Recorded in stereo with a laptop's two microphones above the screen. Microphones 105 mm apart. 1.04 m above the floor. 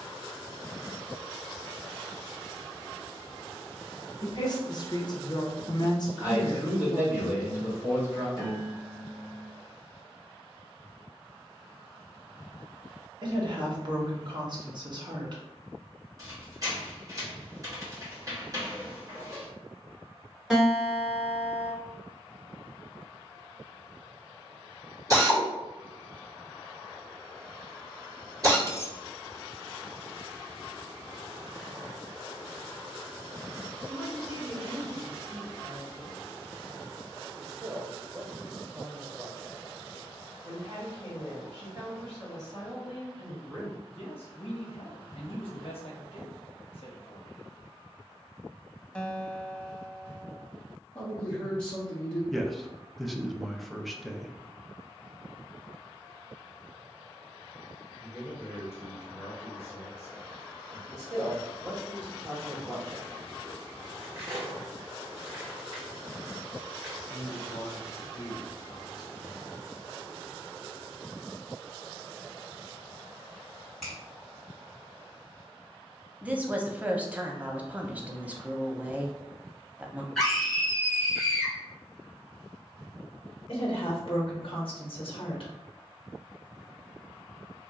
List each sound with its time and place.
4.2 s a woman speaking: 40° left (ahead or behind), 0.7 m
6.2 s a man speaking: 20° right (ahead or behind), 1.5 m
8.4 s a piano: 5° right (ahead or behind), 1.1 m
13.2 s a woman speaking: 45° right (ahead or behind), 0.8 m
16.2 s a squeak: 35° right (ahead or behind), 0.9 m
20.5 s a guitar: 5° right (ahead or behind), 1.6 m
25.1 s a drill: 35° right (ahead or behind), 1.5 m
28.7 s a dropped coin: 25° left (ahead or behind), 0.6 m
33.9 s a woman speaking: 25° left (ahead or behind), 1.4 m
37.4 s a man speaking: 35° right (ahead or behind), 0.8 m
40.4 s a woman speaking: 45° right (ahead or behind), 1.8 m
43.9 s a man speaking: 60° left (ahead or behind), 1.2 m
49.0 s a guitar: 10° left (ahead or behind), 0.5 m
51.0 s a man speaking: 10° left (ahead or behind), 1.0 m
52.3 s a man speaking: centre (ahead or behind), 0.5 m
58.0 s a man speaking: 15° right (ahead or behind), 1.6 m
60.9 s a man speaking: 35° right (ahead or behind), 1.3 m
64.0 s cutlery clinking: 60° right (ahead or behind), 1.3 m
67.1 s a man speaking: 45° left (ahead or behind), 0.7 m
73.8 s a finger snap: 5° left (ahead or behind), 1.6 m
76.2 s a woman speaking: 15° right (ahead or behind), 0.7 m
80.2 s a scream: 5° left (ahead or behind), 1.4 m
83.5 s a woman speaking: 60° left (ahead or behind), 1.1 m